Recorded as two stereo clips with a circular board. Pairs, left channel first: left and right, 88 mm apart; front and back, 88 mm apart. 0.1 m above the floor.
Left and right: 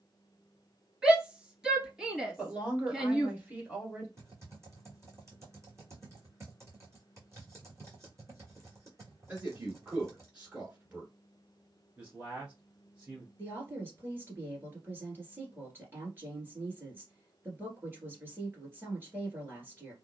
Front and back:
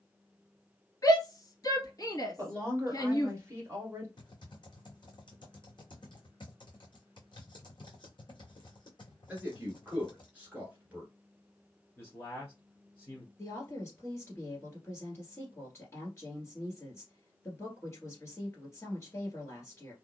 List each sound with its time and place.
1.0 s a shout: 10° right, 1.7 m
2.4 s a woman speaking: 145° right, 1.4 m
4.2 s typing on a keyboard: 30° right, 1.4 m
9.3 s a man speaking: 135° right, 1.5 m
12.0 s a man speaking: 40° right, 1.2 m
13.4 s a woman speaking: 40° right, 1.8 m